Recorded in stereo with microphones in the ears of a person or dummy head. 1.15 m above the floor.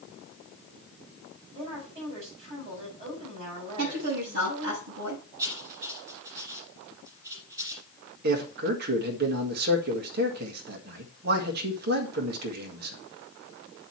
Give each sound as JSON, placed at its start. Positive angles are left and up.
{"t": 1.5, "sound": "a woman speaking", "side_deg": -35, "distance_m": 7.0}
{"t": 3.8, "sound": "a woman speaking", "side_deg": -65, "distance_m": 7.0}
{"t": 5.4, "sound": "writing", "side_deg": -20, "distance_m": 4.5}
{"t": 8.2, "sound": "a man speaking", "side_deg": -50, "distance_m": 1.7}